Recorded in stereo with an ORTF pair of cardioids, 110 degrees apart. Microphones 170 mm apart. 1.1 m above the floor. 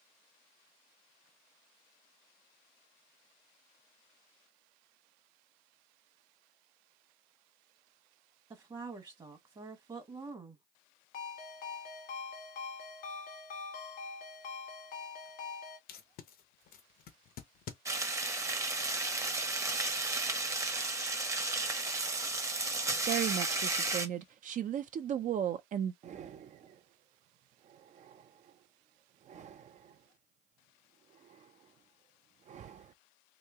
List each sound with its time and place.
8.5 s a woman speaking: 25° right, 1.0 m
11.1 s a ringtone: 60° left, 1.2 m
15.9 s tape being pulled: 65° left, 0.9 m
17.9 s frying: 20° right, 0.8 m
23.1 s a woman speaking: 50° right, 0.5 m
26.0 s breathing: 45° right, 0.5 m